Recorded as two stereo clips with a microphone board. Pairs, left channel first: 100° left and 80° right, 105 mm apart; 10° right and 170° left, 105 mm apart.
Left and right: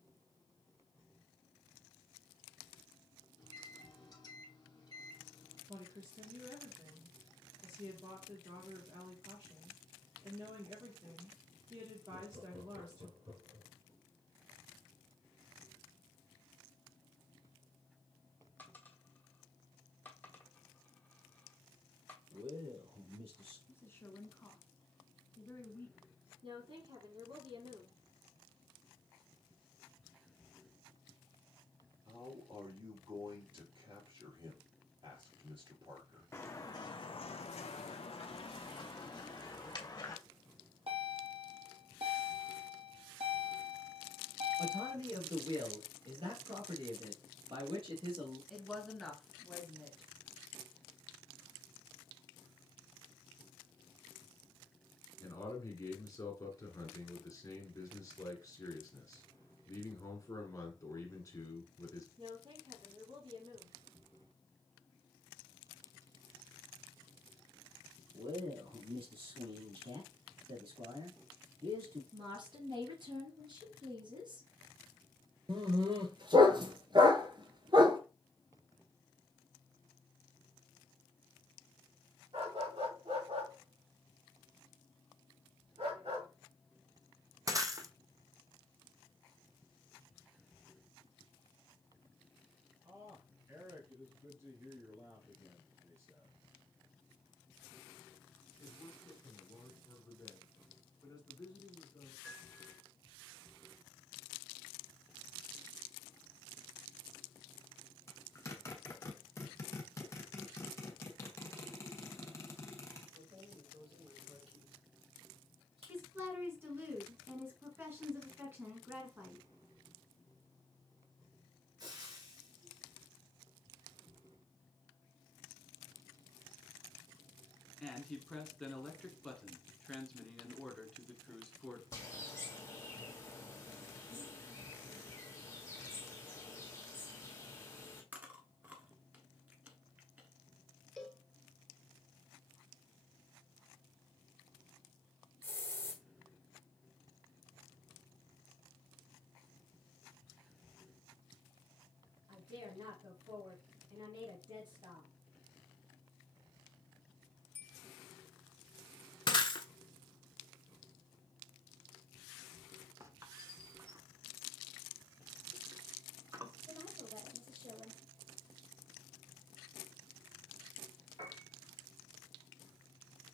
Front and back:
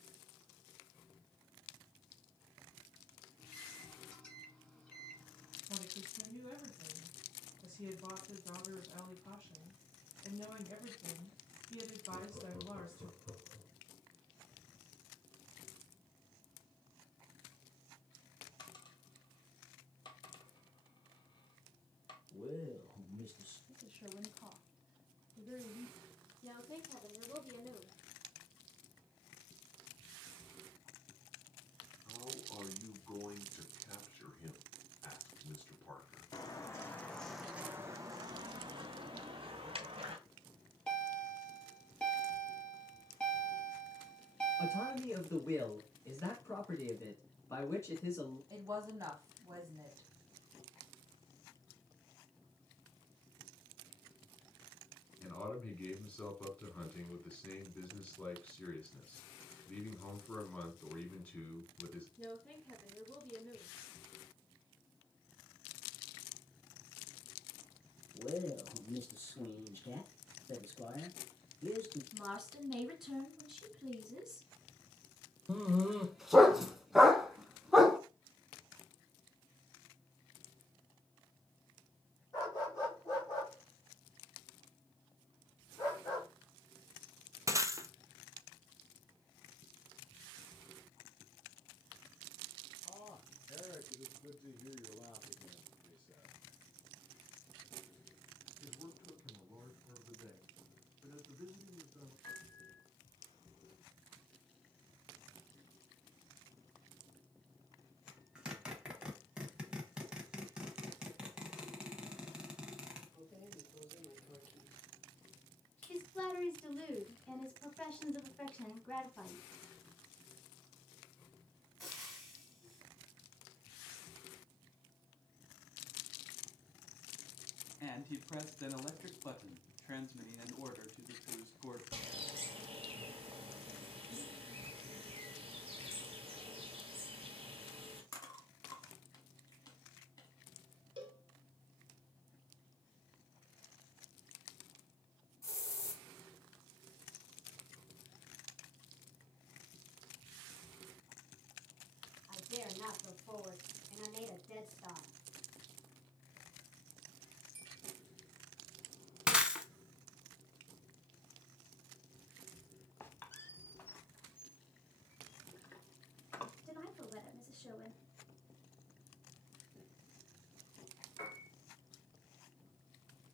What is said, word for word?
Well, he could send you everything, as he had bought the daughter of Ali Pasha, and knowing everything, he had advised Danglars to... Well, Mister Mister Sherwin coughed. You're very weak. No, thank heaven, there will be a moon. How are you going to capture him? Asked Mister Parker. Autonomy of the will is that property of it by which it is a... It was enough, wasn't it? In autumn, he gave himself up to hunting with the same business-like seriousness, leaving home for a month or even two with his... No, thank heaven, there will be a moon. Well, Mister Swinge Cat, said the squire, here's to... Marston may return when she pleases. Ah, Eric, it is good to hear your laugh again, they said. His work took him a large part of the day, but as the visiting was done... His flatteries delude, and his professions of affection gratify. And he pressed an electric button, transmitting an order to the crew's port. I dare not go forward, and I made a dead stop.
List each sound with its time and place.
3.4 s a microwave: 65° left, 1.4 m
5.7 s a woman speaking: 60° right, 2 m
12.1 s laughter: 95° right, 2.5 m
18.6 s a dropped coin: 30° left, 0.9 m
22.3 s a man speaking: 75° right, 3 m
23.7 s a woman speaking: 105° left, 1.0 m
26.4 s a woman speaking: 60° right, 4 m
32.0 s a man speaking: 75° right, 3 m
36.3 s footsteps: 35° left, 0.8 m; by 40.2 s 155° left, 1.7 m
40.3 s a bell: 90° right, 1.2 m
44.6 s a man speaking: 70° right, 2 m
48.5 s a woman speaking: 165° right, 1.8 m
55.2 s a man speaking: 60° left, 1.9 m
62.2 s a woman speaking: 85° right, 3.5 m
68.1 s a man speaking: 75° right, 3 m
72.1 s a woman speaking: 105° right, 2 m
75.5 s a dog barking: 105° right, 0.7 m
82.3 s a dog barking: 60° right, 4 m
87.5 s breaking glass: 130° right, 0.5 m
92.8 s a man speaking: 35° right, 2 m
98.6 s a man speaking: 110° left, 1.8 m
102.2 s a piano: 25° right, 1.8 m
108.1 s a zipper: 95° left, 1.1 m
113.2 s keys jangling: 85° right, 3 m
115.9 s a woman speaking: 70° right, 1.3 m
121.8 s frying: 100° right, 2 m
127.8 s a man speaking: 20° left, 1.2 m
131.9 s a bird: 160° left, 1.3 m
138.1 s chewing: 15° right, 1.2 m
141.0 s a cowbell: 175° right, 1.1 m
145.4 s a hiss: 40° left, 1.1 m
152.3 s a woman speaking: 100° right, 2.5 m
157.6 s a bell: 135° left, 1.7 m
159.3 s breaking glass: 90° left, 0.5 m
163.0 s a squeak: 65° right, 0.5 m
166.7 s a woman speaking: 90° right, 2.5 m
171.2 s a piano: 55° right, 3.5 m